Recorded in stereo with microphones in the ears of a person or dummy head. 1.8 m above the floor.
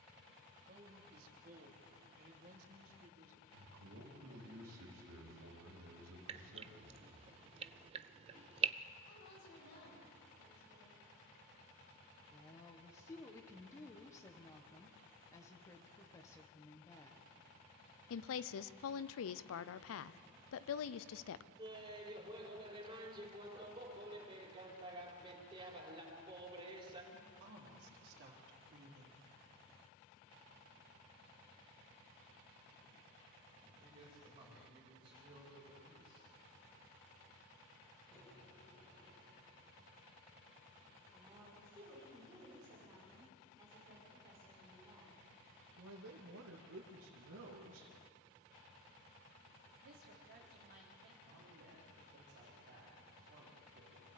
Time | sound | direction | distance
0.7 | a man speaking | 45° right (ahead or behind) | 3 m
3.5 | a man speaking | 80° right | 4 m
6.3 | dripping | 30° right (ahead or behind) | 0.6 m
9.1 | a woman speaking | 60° left (ahead or behind) | 8.5 m
12.3 | a woman speaking | 20° left (ahead or behind) | 1.5 m
18.1 | a woman speaking | 85° left | 0.8 m
21.6 | laughter | 25° right (ahead or behind) | 4.5 m
27.1 | a woman speaking | 55° right (ahead or behind) | 4 m
33.6 | a man speaking | 30° right (ahead or behind) | 9 m
38.1 | cutlery clinking | 5° left (ahead or behind) | 5.5 m
41.1 | a woman speaking | 20° right (ahead or behind) | 7 m
45.8 | a man speaking | 80° right | 2.5 m
49.8 | a woman speaking | 50° right (ahead or behind) | 3.5 m
51.3 | a man speaking | 50° right (ahead or behind) | 4.5 m